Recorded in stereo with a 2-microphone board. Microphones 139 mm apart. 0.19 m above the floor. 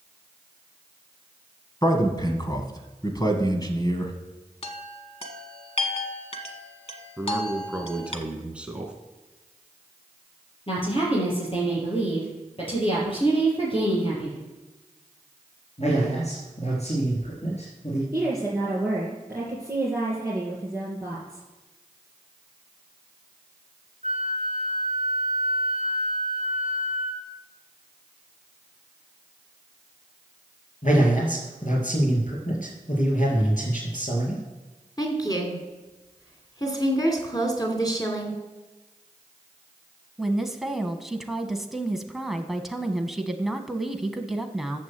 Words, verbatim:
"Try them, Pencroft," replied the engineer. Bernard will probably tell you himself. Not to happiness, as they may believe, but to the opportunity for gaining happiness. Nevertheless, without seeming impertinent, for the Peter said not a word, but I could see his eyes heavy with his own thoughts. Might I ask, without seeming impertinent, whether you have any intention of selling it? Thank you. His fingers closed over the shilling. When this failed, she tried to sting his pride by telling him she did not believe he could get up now,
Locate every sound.
1.8 s a man speaking: 30° left (ahead or behind), 1.6 m
4.6 s a chime: 45° left (ahead or behind), 1.2 m
7.2 s a man speaking: 10° right (ahead or behind), 1.8 m
10.7 s a woman speaking: 40° left (ahead or behind), 4.5 m
15.8 s a man speaking: 50° left (ahead or behind), 3.5 m
18.1 s a woman speaking: 5° right (ahead or behind), 3 m
24.0 s a flute: 60° left (ahead or behind), 2 m
30.8 s a man speaking: 65° left (ahead or behind), 4 m
35.0 s a woman speaking: 25° left (ahead or behind), 2.5 m
40.2 s a woman speaking: centre (ahead or behind), 1.1 m